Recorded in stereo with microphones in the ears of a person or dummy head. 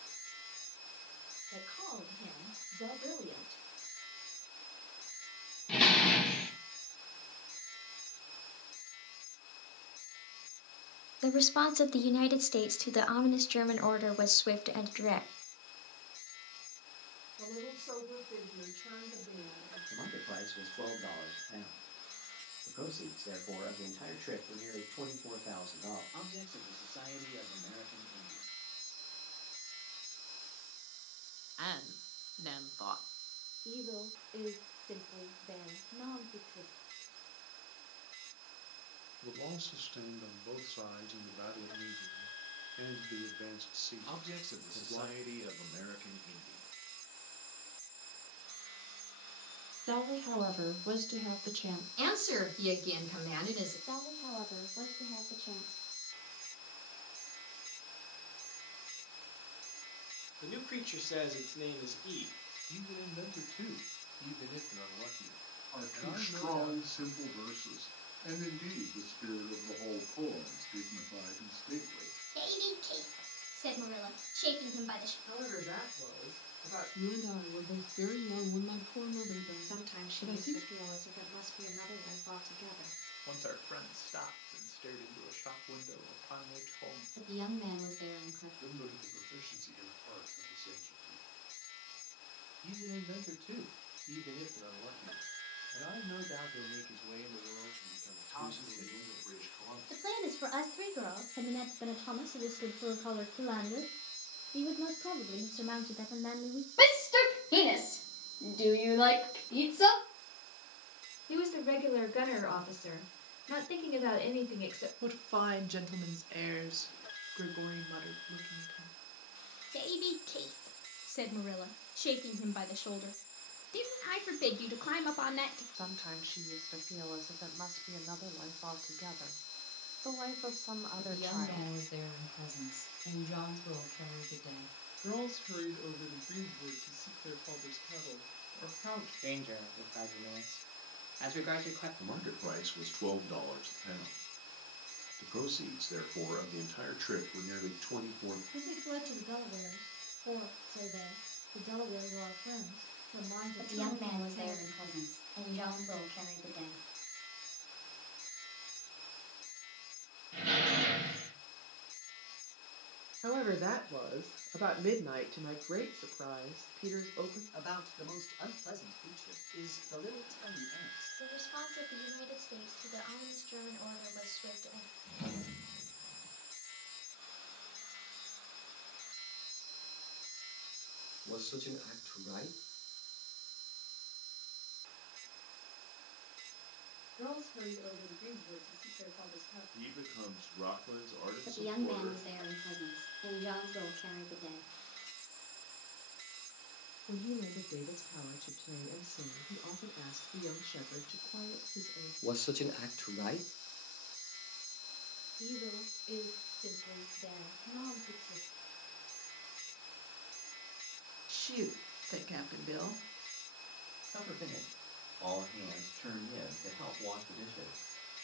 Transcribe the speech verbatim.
They called him the Brilliant. The response of the United States to the ominous German order was swift and direct. The little sober figure turned the band and The market price was twelve dollars a pound. The proceeds, therefore, of the entire trip were nearly twenty-four thousand dollars. Objects of the Society of American Indians. And Nan thought, evil is simply then non-fictive. The loss sustained on both sides in the Battle of Niebuhr and the advanced siege. Objects of the Society of American Indians. Dolly, however, was to have the chance. Answer, he again commanded as Dolly, however, was to have the chance. The new creature says its name is Eve. He's an inventor too, even if an unlucky one. Are two strong, simple verses. And indeed, the spirit of the whole poem is dignified and stately. Baby cake, said Marilla, shaking him by the shoulder. However, that was about you and I were both very young when my poor mother died. Sometimes she makes me feel as if it must be another life altogether. Once our friends stopped and stared into a shop window upon which Holmes. But the young man was there incredible. Then look at the proficiency in art of this ancient youth. He's an inventor too, even if an unlucky one. And I have no doubt he'll make his way in the world and become a Thompson Indians of British Columbia. The plan is for us three girls, Henriette Bennett Thomas of the slim fur-collared Philander. We would most probably have surmounted that unmanly week. Mister Penis, do you like pizza? He was the regular gunner officer, not thinking about anything except. What fine gentleman's airs, Gregory muttered, looking at him. Baby Keith, said Marilla, shaking him by the shoulder. Didn't I forbid you to climb up on that? Sometimes she used to feel as if it must be another life altogether. The life of some other child. The young man was there in presence, and John's will carried the day. Girls hurried over the greensward to seek their father's cattle, or crouched. Danger, replied Ramirez. As regards your question. The market price was twelve dollars a pound. The proceeds, therefore, of the entire trip were nearly twenty-four. Then they fled to the Delawares, or, say they, the Delawares are our friends. But the young man was there in presence, and John's will carried the day. However, that was, about midnight, to my great surprise, Peter's open. About the most unpleasant feature is the little tiny ant. The response of the United States to the ominous German order was swift and. Was such an act right? Girls hurried over the greensward to seek their father's cattle. He becomes Rockland's ardent But the young supporter. Man was there in presence, and John's will carried the day. When he led David's power to play and sing, he often asked the young shepherd to quiet his ache. Was such an act right? Evil is simply then non-fictive. Shoot, said Captain Bill. Supper finished. All hands turned in to help wash the dishes.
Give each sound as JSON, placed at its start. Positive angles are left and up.
{"t": 1.5, "sound": "a woman speaking", "side_deg": -80, "distance_m": 1.6}
{"t": 5.7, "sound": "a door slam", "side_deg": 5, "distance_m": 1.0}
{"t": 11.2, "sound": "a woman speaking", "side_deg": 75, "distance_m": 0.6}
{"t": 17.4, "sound": "a woman speaking", "side_deg": -5, "distance_m": 1.6}
{"t": 19.9, "sound": "a man speaking", "side_deg": -15, "distance_m": 1.3}
{"t": 26.1, "sound": "a man speaking", "side_deg": -35, "distance_m": 1.7}
{"t": 31.6, "sound": "a woman speaking", "side_deg": -75, "distance_m": 0.6}
{"t": 33.6, "sound": "a woman speaking", "side_deg": -5, "distance_m": 0.6}
{"t": 39.2, "sound": "a man speaking", "side_deg": -70, "distance_m": 0.9}
{"t": 44.1, "sound": "a man speaking", "side_deg": -60, "distance_m": 0.9}
{"t": 49.9, "sound": "a woman speaking", "side_deg": -75, "distance_m": 0.9}
{"t": 52.0, "sound": "a woman speaking", "side_deg": -85, "distance_m": 1.9}
{"t": 53.9, "sound": "a woman speaking", "side_deg": 25, "distance_m": 1.4}
{"t": 60.4, "sound": "a man speaking", "side_deg": 70, "distance_m": 1.2}
{"t": 62.7, "sound": "a man speaking", "side_deg": 35, "distance_m": 0.9}
{"t": 65.7, "sound": "a man speaking", "side_deg": 0, "distance_m": 3.0}
{"t": 72.3, "sound": "a woman speaking", "side_deg": -80, "distance_m": 1.9}
{"t": 75.3, "sound": "a woman speaking", "side_deg": 60, "distance_m": 2.5}
{"t": 77.0, "sound": "a woman speaking", "side_deg": 70, "distance_m": 0.6}
{"t": 79.7, "sound": "a woman speaking", "side_deg": -50, "distance_m": 1.7}
{"t": 83.3, "sound": "a man speaking", "side_deg": 60, "distance_m": 1.1}
{"t": 87.2, "sound": "a woman speaking", "side_deg": -85, "distance_m": 1.7}
{"t": 88.6, "sound": "a man speaking", "side_deg": -50, "distance_m": 1.8}
{"t": 92.6, "sound": "a man speaking", "side_deg": -30, "distance_m": 0.9}
{"t": 98.3, "sound": "a man speaking", "side_deg": -5, "distance_m": 3.0}
{"t": 99.9, "sound": "a woman speaking", "side_deg": -25, "distance_m": 1.1}
{"t": 101.4, "sound": "a woman speaking", "side_deg": 5, "distance_m": 0.8}
{"t": 106.8, "sound": "a shout", "side_deg": 20, "distance_m": 2.0}
{"t": 111.3, "sound": "a woman speaking", "side_deg": 65, "distance_m": 0.9}
{"t": 115.0, "sound": "a woman speaking", "side_deg": -65, "distance_m": 0.8}
{"t": 119.7, "sound": "a woman speaking", "side_deg": 55, "distance_m": 0.5}
{"t": 125.7, "sound": "a woman speaking", "side_deg": -15, "distance_m": 0.7}
{"t": 131.0, "sound": "a woman speaking", "side_deg": 80, "distance_m": 1.1}
{"t": 135.0, "sound": "a woman speaking", "side_deg": 35, "distance_m": 1.0}
{"t": 139.2, "sound": "a man speaking", "side_deg": -60, "distance_m": 1.4}
{"t": 142.0, "sound": "a man speaking", "side_deg": -75, "distance_m": 1.0}
{"t": 148.5, "sound": "a woman speaking", "side_deg": -60, "distance_m": 0.9}
{"t": 153.6, "sound": "a woman speaking", "side_deg": -15, "distance_m": 1.9}
{"t": 160.3, "sound": "a door slam", "side_deg": -45, "distance_m": 1.6}
{"t": 163.2, "sound": "a woman speaking", "side_deg": -50, "distance_m": 0.6}
{"t": 167.5, "sound": "a man speaking", "side_deg": 80, "distance_m": 1.6}
{"t": 171.2, "sound": "a woman speaking", "side_deg": -75, "distance_m": 1.4}
{"t": 175.1, "sound": "a whoosh", "side_deg": 0, "distance_m": 3.5}
{"t": 181.2, "sound": "a man speaking", "side_deg": 70, "distance_m": 1.6}
{"t": 187.2, "sound": "a woman speaking", "side_deg": 40, "distance_m": 1.5}
{"t": 189.7, "sound": "a man speaking", "side_deg": -65, "distance_m": 0.9}
{"t": 191.4, "sound": "a woman speaking", "side_deg": 5, "distance_m": 1.0}
{"t": 197.1, "sound": "a woman speaking", "side_deg": 75, "distance_m": 0.6}
{"t": 202.2, "sound": "a man speaking", "side_deg": 50, "distance_m": 0.6}
{"t": 205.4, "sound": "a woman speaking", "side_deg": 80, "distance_m": 1.2}
{"t": 211.3, "sound": "a woman speaking", "side_deg": -65, "distance_m": 0.8}
{"t": 214.1, "sound": "a man speaking", "side_deg": -25, "distance_m": 1.9}